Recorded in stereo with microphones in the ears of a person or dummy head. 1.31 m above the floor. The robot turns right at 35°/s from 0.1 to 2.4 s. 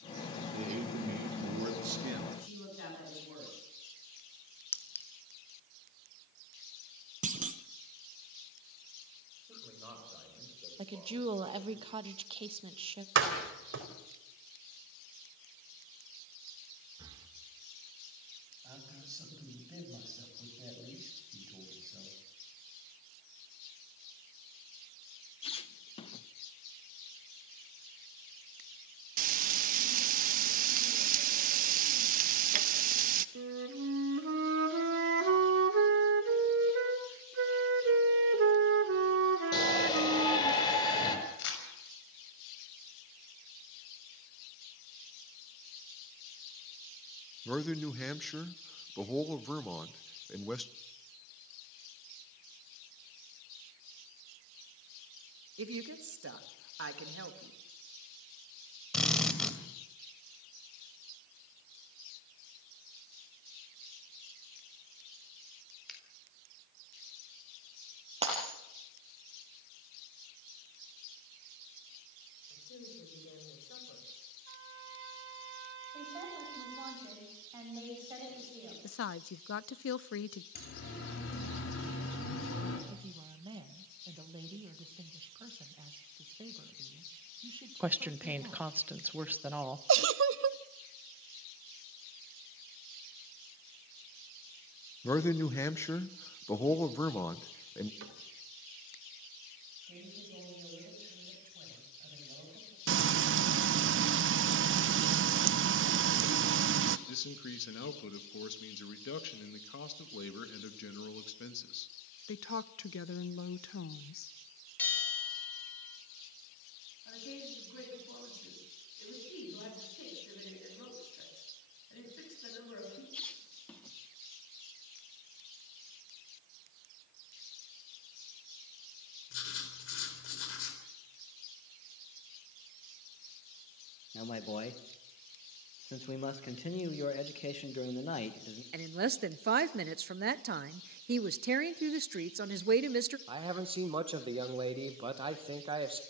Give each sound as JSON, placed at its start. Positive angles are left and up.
{"t": 0.5, "sound": "a man speaking", "azimuth_deg": -140, "distance_m": 2.5}
{"t": 2.4, "sound": "a woman speaking", "side_deg": 80, "distance_m": 8.5}
{"t": 4.7, "sound": "a clink", "side_deg": 10, "distance_m": 0.6}
{"t": 7.2, "sound": "a clunk", "side_deg": -45, "distance_m": 0.9}
{"t": 9.5, "sound": "a man speaking", "side_deg": -15, "distance_m": 4.5}
{"t": 10.8, "sound": "a woman speaking", "side_deg": -20, "distance_m": 1.2}
{"t": 13.2, "sound": "a door slam", "side_deg": -70, "distance_m": 3.5}
{"t": 17.0, "sound": "breathing", "side_deg": -25, "distance_m": 2.0}
{"t": 18.6, "sound": "a man speaking", "side_deg": -10, "distance_m": 9.0}
{"t": 25.4, "sound": "a squeak", "side_deg": 30, "distance_m": 0.8}
{"t": 29.2, "sound": "frying", "side_deg": -45, "distance_m": 0.9}
{"t": 33.4, "sound": "a flute", "side_deg": -65, "distance_m": 1.6}
{"t": 39.5, "sound": "a shout", "side_deg": 35, "distance_m": 6.5}
{"t": 41.4, "sound": "crumpling", "side_deg": 80, "distance_m": 6.5}
{"t": 47.5, "sound": "a man speaking", "side_deg": 5, "distance_m": 0.7}
{"t": 55.6, "sound": "a woman speaking", "side_deg": -80, "distance_m": 2.0}
{"t": 58.9, "sound": "a drill", "side_deg": 10, "distance_m": 2.5}
{"t": 65.9, "sound": "a finger snap", "side_deg": 5, "distance_m": 4.5}
{"t": 68.2, "sound": "breaking glass", "side_deg": -35, "distance_m": 4.5}
{"t": 72.5, "sound": "a woman speaking", "side_deg": 75, "distance_m": 6.0}
{"t": 74.5, "sound": "a trumpet", "side_deg": -65, "distance_m": 3.5}
{"t": 75.9, "sound": "a woman speaking", "side_deg": -25, "distance_m": 9.0}
{"t": 78.8, "sound": "a woman speaking", "side_deg": 70, "distance_m": 0.6}
{"t": 80.5, "sound": "a siren", "side_deg": 50, "distance_m": 5.0}
{"t": 82.9, "sound": "a woman speaking", "side_deg": -25, "distance_m": 1.6}
{"t": 87.8, "sound": "a woman speaking", "side_deg": 0, "distance_m": 0.8}
{"t": 89.9, "sound": "a giggle", "side_deg": -70, "distance_m": 0.5}
{"t": 95.0, "sound": "a man speaking", "side_deg": 20, "distance_m": 0.9}
{"t": 98.0, "sound": "a cupboard door", "side_deg": -75, "distance_m": 3.0}
{"t": 99.9, "sound": "a woman speaking", "side_deg": -45, "distance_m": 7.5}
{"t": 102.9, "sound": "frying", "side_deg": -70, "distance_m": 0.8}
{"t": 107.1, "sound": "a man speaking", "side_deg": 75, "distance_m": 1.7}
{"t": 112.3, "sound": "a woman speaking", "side_deg": 70, "distance_m": 0.8}
{"t": 114.8, "sound": "a bell", "side_deg": 15, "distance_m": 6.5}
{"t": 117.0, "sound": "a woman speaking", "side_deg": 75, "distance_m": 9.5}
{"t": 123.1, "sound": "a squeak", "side_deg": 15, "distance_m": 1.6}
{"t": 129.3, "sound": "writing", "side_deg": 90, "distance_m": 4.5}
{"t": 134.1, "sound": "a man speaking", "side_deg": 30, "distance_m": 1.4}
{"t": 138.7, "sound": "a woman speaking", "side_deg": -55, "distance_m": 0.6}
{"t": 143.3, "sound": "a man speaking", "side_deg": -30, "distance_m": 1.4}